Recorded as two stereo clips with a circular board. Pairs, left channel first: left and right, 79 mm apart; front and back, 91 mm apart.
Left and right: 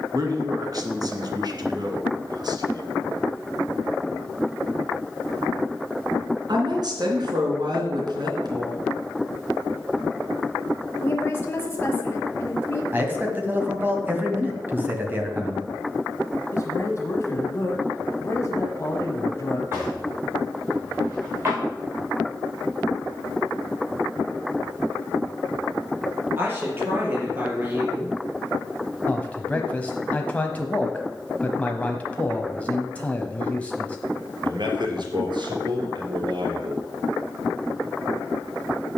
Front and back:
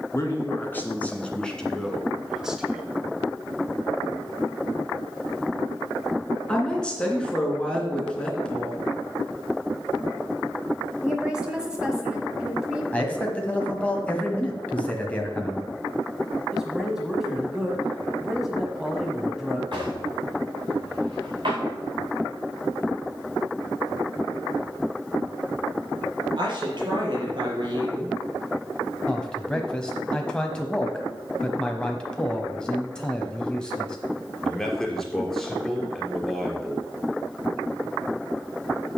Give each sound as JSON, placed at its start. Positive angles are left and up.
{"t": 0.1, "sound": "a man speaking", "azimuth_deg": -55, "distance_m": 2.0}
{"t": 6.5, "sound": "a woman speaking", "azimuth_deg": -80, "distance_m": 3.0}
{"t": 11.0, "sound": "a woman speaking", "azimuth_deg": 110, "distance_m": 1.4}
{"t": 12.9, "sound": "a man speaking", "azimuth_deg": -55, "distance_m": 1.7}
{"t": 16.5, "sound": "a man speaking", "azimuth_deg": 100, "distance_m": 1.2}
{"t": 19.7, "sound": "a drawer", "azimuth_deg": -150, "distance_m": 5.0}
{"t": 26.4, "sound": "a woman speaking", "azimuth_deg": -150, "distance_m": 4.5}
{"t": 29.1, "sound": "a man speaking", "azimuth_deg": 65, "distance_m": 1.1}
{"t": 34.4, "sound": "a man speaking", "azimuth_deg": -85, "distance_m": 3.5}